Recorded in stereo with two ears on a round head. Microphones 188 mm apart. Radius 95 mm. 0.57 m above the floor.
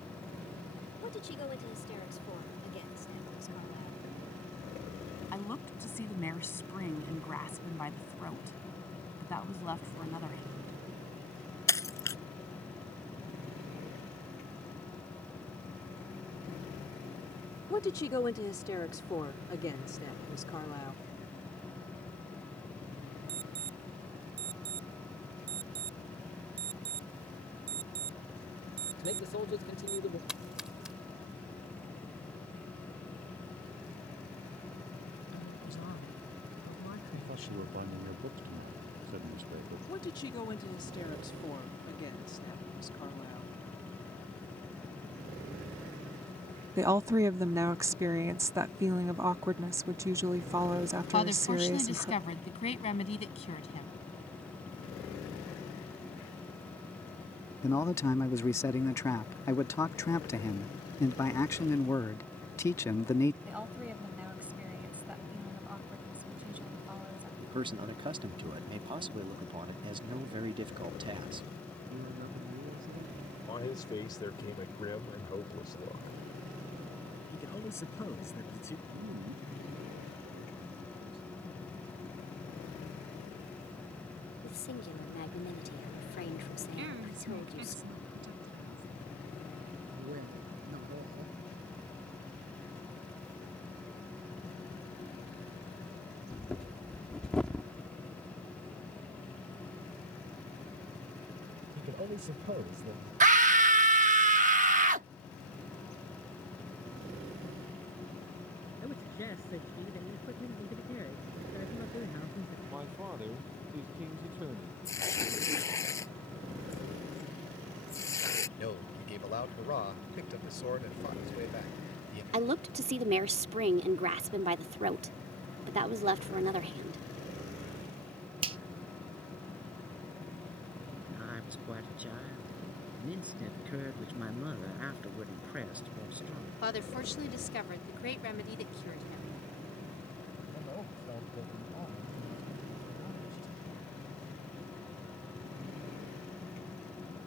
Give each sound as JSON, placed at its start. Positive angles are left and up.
{"t": 1.0, "sound": "a woman speaking", "side_deg": 35}
{"t": 5.3, "sound": "a woman speaking", "side_deg": 10}
{"t": 11.7, "sound": "breaking glass", "side_deg": 15}
{"t": 17.7, "sound": "a woman speaking", "side_deg": 20}
{"t": 23.3, "sound": "an alarm", "side_deg": -55}
{"t": 29.0, "sound": "a man speaking", "side_deg": 50}
{"t": 30.3, "sound": "a splash", "side_deg": -5}
{"t": 35.3, "sound": "a woman speaking", "side_deg": 75}
{"t": 37.1, "sound": "a man speaking", "side_deg": -45}
{"t": 39.9, "sound": "a woman speaking", "side_deg": 20}
{"t": 46.8, "sound": "a woman speaking", "side_deg": -15}
{"t": 51.1, "sound": "a woman speaking", "side_deg": 30}
{"t": 57.6, "sound": "a man speaking", "side_deg": 15}
{"t": 63.5, "sound": "a woman speaking", "side_deg": -10}
{"t": 67.4, "sound": "a man speaking", "side_deg": -25}
{"t": 71.9, "sound": "a man speaking", "side_deg": -40}
{"t": 73.5, "sound": "a man speaking", "side_deg": 20}
{"t": 77.3, "sound": "a man speaking", "side_deg": 15}
{"t": 78.9, "sound": "a man speaking", "side_deg": -55}
{"t": 84.4, "sound": "a woman speaking", "side_deg": 50}
{"t": 86.8, "sound": "a woman speaking", "side_deg": -70}
{"t": 89.9, "sound": "a woman speaking", "side_deg": -50}
{"t": 96.3, "sound": "breathing", "side_deg": 5}
{"t": 101.8, "sound": "a man speaking", "side_deg": -35}
{"t": 103.2, "sound": "a scream", "side_deg": -40}
{"t": 108.8, "sound": "a man speaking", "side_deg": 15}
{"t": 112.7, "sound": "a man speaking", "side_deg": -10}
{"t": 114.8, "sound": "tearing paper", "side_deg": 15}
{"t": 118.6, "sound": "a man speaking", "side_deg": 45}
{"t": 122.3, "sound": "a woman speaking", "side_deg": -35}
{"t": 128.4, "sound": "a finger snap", "side_deg": -25}
{"t": 131.0, "sound": "a woman speaking", "side_deg": -5}
{"t": 136.6, "sound": "a woman speaking", "side_deg": 55}
{"t": 140.5, "sound": "a man speaking", "side_deg": 20}